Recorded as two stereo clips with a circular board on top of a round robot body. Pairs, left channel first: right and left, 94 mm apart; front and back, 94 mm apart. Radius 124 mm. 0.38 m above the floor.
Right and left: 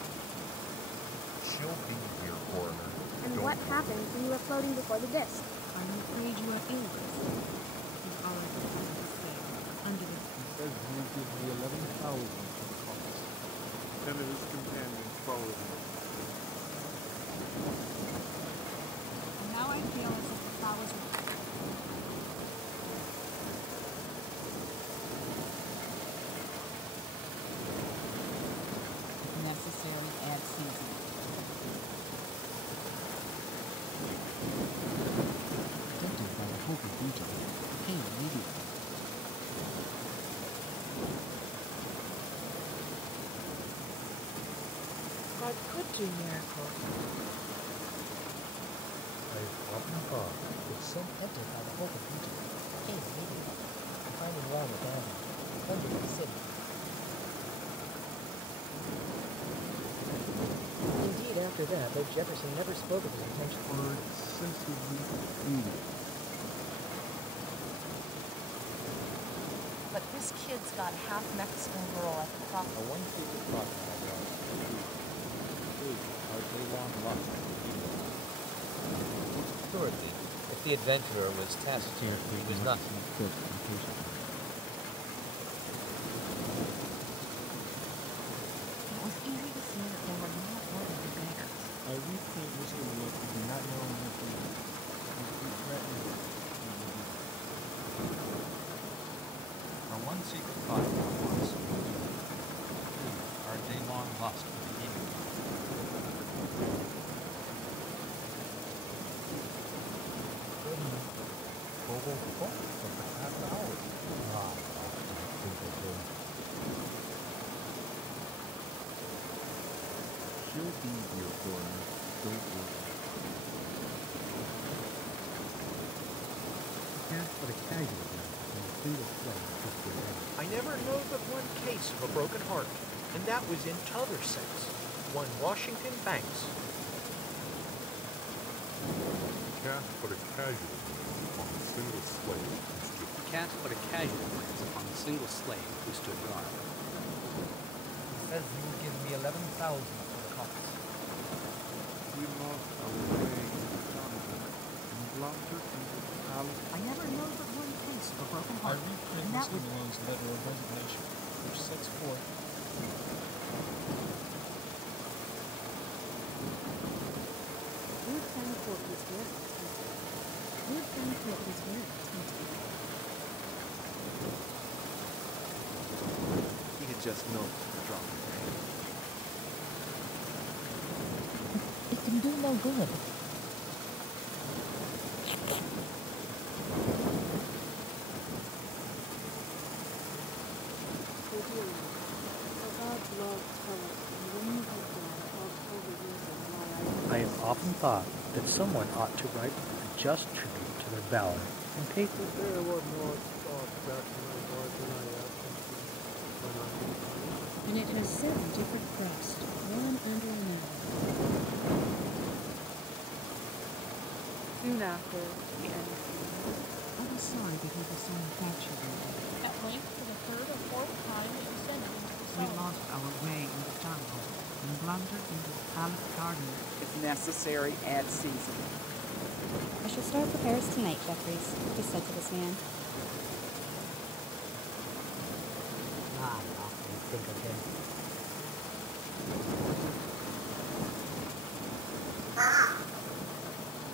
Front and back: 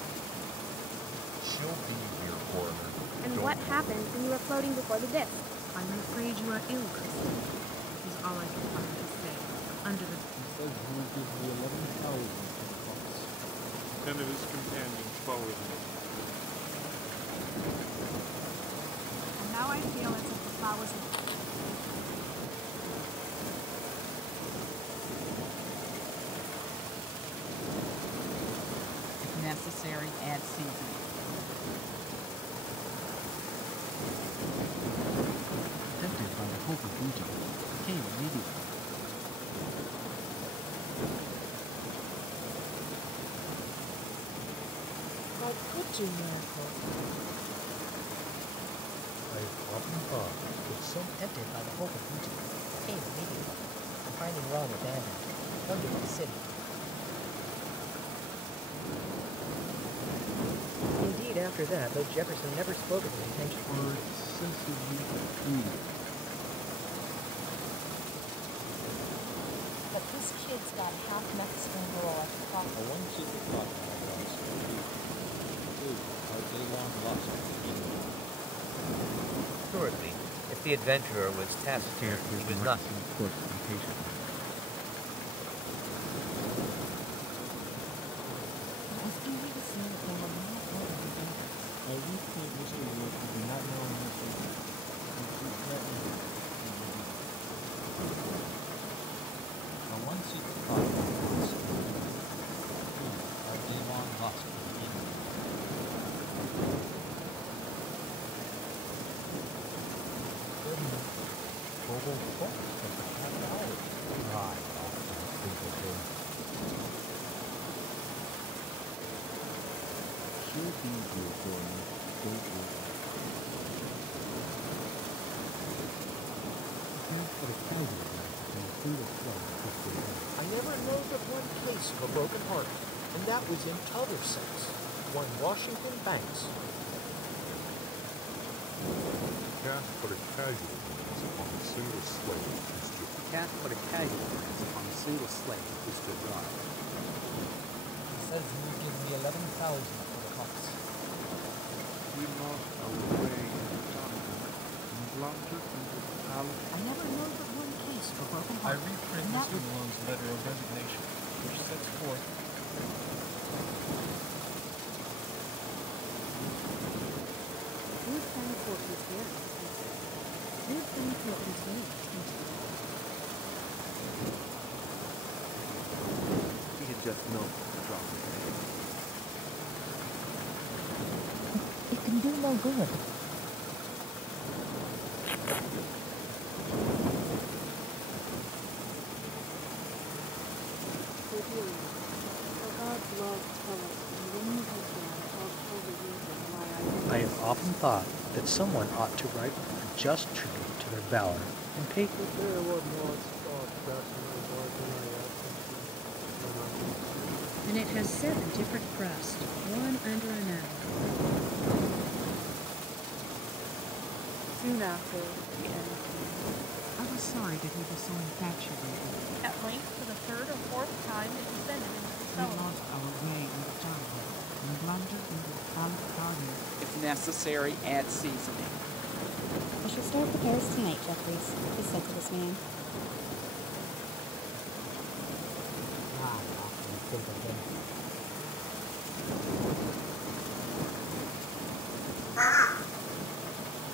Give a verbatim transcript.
She'll be here, Coroner. And Don't what worry. happened when you were floating before the disc? I'm afraid you are ill, Kristen. He's already coming to say, under the... He says he will give me eleven thousand for the cost. Ten of his companions followed him. And now I feel as if the flowers are... necessary, add seasoning. Tempted by the hope of Viva, came immediately. God could do miracles. I've often thought that some tempted by the hope of Viva, came immediately, and finding Rome abandoned, plundered the city. After that, Lord Jefferson never spoke of anything. Or excessively treated. But this kid's got half Mexican girl at the top. A one secret thought I have is our day-long lost to Assuredly, if the adventurer was taciturn, he was not. I reached to Mister Wood who did not know Mister Wood. He threatened him. A one secret thought was our day-long lost. Global focus for the half hour. Right, people. She'll be here for me. Don't worry. That's for the casualty and a single slug just for them. I never know but one case of a broken heart, and that was in t'other sense. One Washington Banks. Cast but a casualty upon a single slave who stood guard. Cast but a casualty upon a single slave who stood guard. He says he will give me eleven thousand. We lost our way in Jonathan and blundered into the palace. I never know but one case of a broken heart. I reprint Mister Malone's letter of resignation, which sets forth. Good Fancourt was very expensive. Good Fancourt was very expensive. He had just milked the drop of rain. It can do no good. For healing, for God's love telleth, and when you have done, I'll tell the reason why I... I have often thought that someone ought to write a just tribute to their valor and pay... But there was no thought back in my heart when I asked and it has seven different crusts, one under another. Soon after, the end came. I was sorry to hear the song capture them. At length, for the third or fourth time, it descended into the cellar. We lost our way in the cellar and blundered into the palace garden. If necessary, add seasoning. This is what prepares tonight, Jeffries, he said to this man. Ah, I often think of him.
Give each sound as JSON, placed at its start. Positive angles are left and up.
{"t": 1.4, "sound": "a man speaking", "azimuth_deg": -140}
{"t": 3.2, "sound": "a woman speaking", "azimuth_deg": -115}
{"t": 5.8, "sound": "a woman speaking", "azimuth_deg": -95}
{"t": 10.4, "sound": "a man speaking", "azimuth_deg": 15}
{"t": 14.1, "sound": "a man speaking", "azimuth_deg": -100}
{"t": 19.4, "sound": "a woman speaking", "azimuth_deg": -115}
{"t": 21.1, "sound": "a camera shutter", "azimuth_deg": 35}
{"t": 29.2, "sound": "a woman speaking", "azimuth_deg": -85}
{"t": 36.0, "sound": "a man speaking", "azimuth_deg": -75}
{"t": 45.4, "sound": "a woman speaking", "azimuth_deg": -20}
{"t": 49.3, "sound": "a man speaking", "azimuth_deg": -45}
{"t": 51.2, "sound": "a man speaking", "azimuth_deg": -90}
{"t": 61.0, "sound": "a man speaking", "azimuth_deg": 110}
{"t": 63.7, "sound": "a man speaking", "azimuth_deg": -40}
{"t": 69.9, "sound": "a woman speaking", "azimuth_deg": 5}
{"t": 72.7, "sound": "a man speaking", "azimuth_deg": -25}
{"t": 79.7, "sound": "a man speaking", "azimuth_deg": 110}
{"t": 81.8, "sound": "a man speaking", "azimuth_deg": -105}
{"t": 88.9, "sound": "a woman speaking", "azimuth_deg": 10}
{"t": 91.8, "sound": "a man speaking", "azimuth_deg": 5}
{"t": 93.2, "sound": "a man speaking", "azimuth_deg": -35}
{"t": 99.9, "sound": "a man speaking", "azimuth_deg": 0}
{"t": 110.7, "sound": "a man speaking", "azimuth_deg": 30}
{"t": 114.2, "sound": "a man speaking", "azimuth_deg": 110}
{"t": 120.4, "sound": "a man speaking", "azimuth_deg": 25}
{"t": 127.0, "sound": "a man speaking", "azimuth_deg": -25}
{"t": 130.4, "sound": "a man speaking", "azimuth_deg": -10}
{"t": 139.4, "sound": "a man speaking", "azimuth_deg": -40}
{"t": 143.2, "sound": "a man speaking", "azimuth_deg": -175}
{"t": 148.1, "sound": "a man speaking", "azimuth_deg": -20}
{"t": 152.1, "sound": "a man speaking", "azimuth_deg": 125}
{"t": 156.7, "sound": "a man speaking", "azimuth_deg": -35}
{"t": 158.6, "sound": "a man speaking", "azimuth_deg": -110}
{"t": 168.1, "sound": "a woman speaking", "azimuth_deg": 135}
{"t": 170.7, "sound": "a woman speaking", "azimuth_deg": -35}
{"t": 176.8, "sound": "a man speaking", "azimuth_deg": 0}
{"t": 181.5, "sound": "a woman speaking", "azimuth_deg": -125}
{"t": 185.2, "sound": "tape being pulled", "azimuth_deg": -70}
{"t": 191.3, "sound": "a woman speaking", "azimuth_deg": -100}
{"t": 197.1, "sound": "a man speaking", "azimuth_deg": 60}
{"t": 202.2, "sound": "a man speaking", "azimuth_deg": -145}
{"t": 207.7, "sound": "a woman speaking", "azimuth_deg": -85}
{"t": 214.6, "sound": "a woman speaking", "azimuth_deg": 150}
{"t": 217.0, "sound": "a woman speaking", "azimuth_deg": -80}
{"t": 219.4, "sound": "a woman speaking", "azimuth_deg": -110}
{"t": 222.3, "sound": "a man speaking", "azimuth_deg": 10}
{"t": 226.8, "sound": "a woman speaking", "azimuth_deg": -100}
{"t": 229.8, "sound": "a woman speaking", "azimuth_deg": 0}
{"t": 236.1, "sound": "a man speaking", "azimuth_deg": 15}
{"t": 242.4, "sound": "a bird", "azimuth_deg": 55}